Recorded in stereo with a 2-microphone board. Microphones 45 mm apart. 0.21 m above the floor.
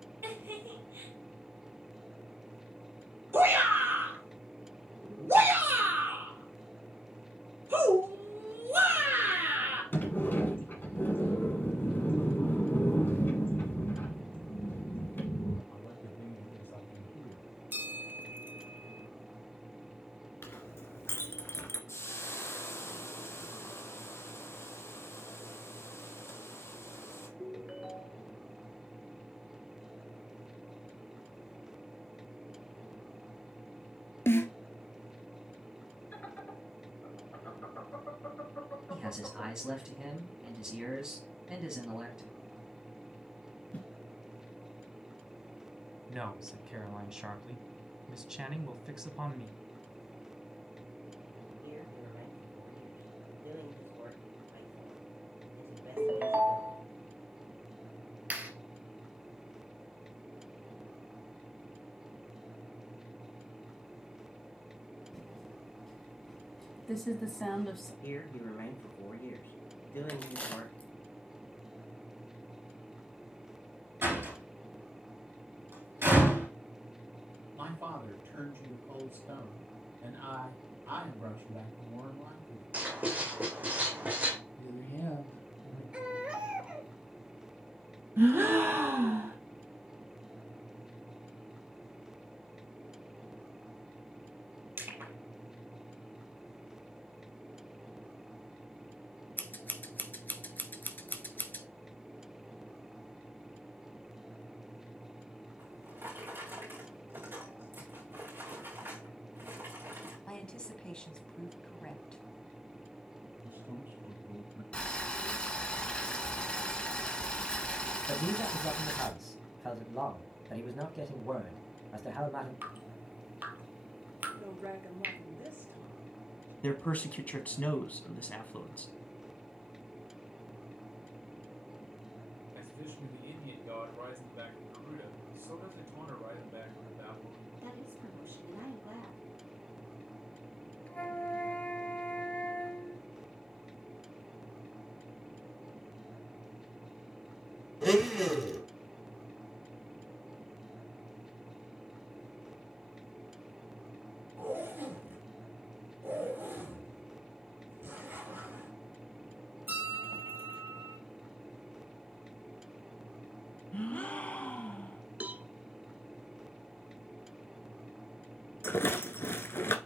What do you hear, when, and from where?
0.2 s a giggle: 65° right (ahead or behind), 5 m
3.3 s a shout: 65° right (ahead or behind), 4 m
9.9 s a sliding door: 50° left (ahead or behind), 1.7 m
15.7 s a man speaking: 60° left (ahead or behind), 2 m
17.7 s a bell: 50° right (ahead or behind), 0.5 m
20.4 s a clink: 70° left (ahead or behind), 1.5 m
21.9 s frying: 85° left, 1.1 m
27.4 s a ringtone: 15° right (ahead or behind), 0.8 m
34.3 s a snare drum: 70° left (ahead or behind), 0.9 m
36.1 s laughter: 40° left (ahead or behind), 3 m
38.9 s a man speaking: 20° right (ahead or behind), 1.5 m
43.7 s a whoosh: 35° left (ahead or behind), 1.4 m
46.1 s a man speaking: 15° right (ahead or behind), 1.1 m
51.6 s a man speaking: 65° right (ahead or behind), 5 m
56.0 s a ringtone: 40° right (ahead or behind), 0.6 m
58.3 s a clap: 40° right (ahead or behind), 3.5 m
65.1 s typing on a keyboard: 5° left (ahead or behind), 1.5 m
68.0 s a man speaking: 65° left (ahead or behind), 3.5 m
70.1 s a crack: 35° left (ahead or behind), 1.8 m
74.0 s a door slam: 65° right (ahead or behind), 5 m
77.5 s a man speaking: 60° right (ahead or behind), 4.5 m
82.7 s writing: 40° right (ahead or behind), 2.5 m
84.6 s a woman speaking: 55° left (ahead or behind), 3 m
85.9 s a baby crying: 25° right (ahead or behind), 2.5 m
88.2 s a gasp: 70° right (ahead or behind), 1.8 m
94.8 s crushing: 60° right (ahead or behind), 5 m
99.4 s scissors: 45° left (ahead or behind), 1.1 m
105.6 s a drawer: 70° right (ahead or behind), 4.5 m
110.3 s a woman speaking: 20° left (ahead or behind), 1.1 m
113.4 s a man speaking: 50° right (ahead or behind), 4 m
114.7 s boiling: 30° left (ahead or behind), 2.0 m
118.1 s a man speaking: centre (ahead or behind), 1.2 m
122.6 s dripping: 55° right (ahead or behind), 1.0 m
124.3 s a woman speaking: 60° right (ahead or behind), 3.5 m
126.6 s a man speaking: 40° left (ahead or behind), 1.1 m
132.5 s a man speaking: 75° right (ahead or behind), 4.5 m
137.6 s a woman speaking: 75° right (ahead or behind), 4 m
140.9 s a flute: 30° left (ahead or behind), 0.6 m
147.8 s a blender: 5° right (ahead or behind), 1.0 m
154.4 s a zipper: 55° right (ahead or behind), 4.5 m
159.7 s a bell: 55° right (ahead or behind), 4 m
163.7 s a gasp: 35° left (ahead or behind), 0.7 m
165.2 s a cowbell: 45° right (ahead or behind), 0.6 m
168.6 s a rattle: 65° left (ahead or behind), 0.9 m